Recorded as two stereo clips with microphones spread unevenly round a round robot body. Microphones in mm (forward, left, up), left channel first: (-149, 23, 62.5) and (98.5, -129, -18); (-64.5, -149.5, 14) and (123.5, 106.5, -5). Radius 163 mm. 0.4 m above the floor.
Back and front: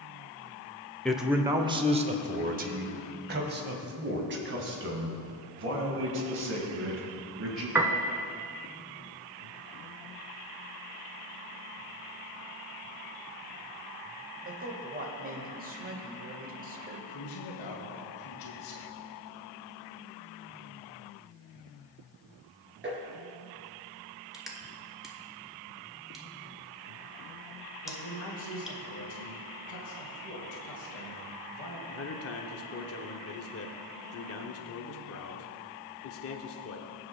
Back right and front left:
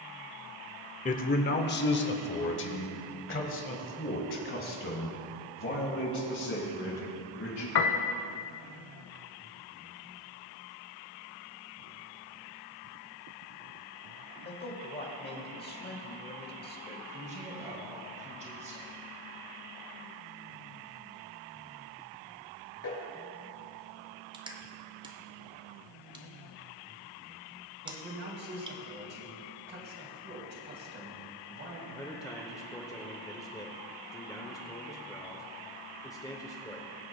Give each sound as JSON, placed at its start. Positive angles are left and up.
{"t": 1.1, "sound": "a man speaking", "azimuth_deg": -90, "distance_m": 0.8}
{"t": 7.8, "sound": "a piano", "azimuth_deg": -120, "distance_m": 0.9}
{"t": 14.4, "sound": "a man speaking", "azimuth_deg": -70, "distance_m": 1.7}
{"t": 17.1, "sound": "a man speaking", "azimuth_deg": 120, "distance_m": 2.0}
{"t": 22.8, "sound": "tapping", "azimuth_deg": -85, "distance_m": 4.0}
{"t": 24.3, "sound": "crushing", "azimuth_deg": 15, "distance_m": 1.1}
{"t": 27.8, "sound": "a man speaking", "azimuth_deg": 110, "distance_m": 2.5}
{"t": 31.9, "sound": "a man speaking", "azimuth_deg": 155, "distance_m": 0.9}